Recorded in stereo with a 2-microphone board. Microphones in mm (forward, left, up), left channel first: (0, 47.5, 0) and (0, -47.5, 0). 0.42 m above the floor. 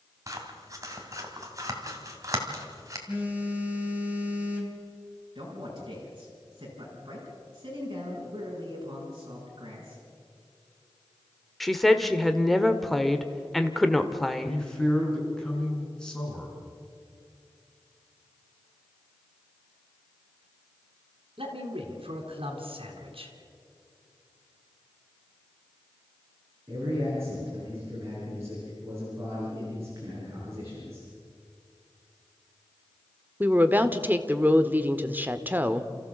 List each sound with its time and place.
0.3 s scissors: 35° right (ahead or behind), 2.5 m
3.1 s a phone buzzing: 15° right (ahead or behind), 3.5 m
5.3 s a man speaking: 45° right (ahead or behind), 5 m
11.6 s a woman speaking: centre (ahead or behind), 1.2 m
14.4 s a man speaking: 10° left (ahead or behind), 5 m
21.4 s a man speaking: 70° right (ahead or behind), 4 m
26.7 s a man speaking: 30° right (ahead or behind), 7 m
33.4 s a woman speaking: 20° right (ahead or behind), 1.0 m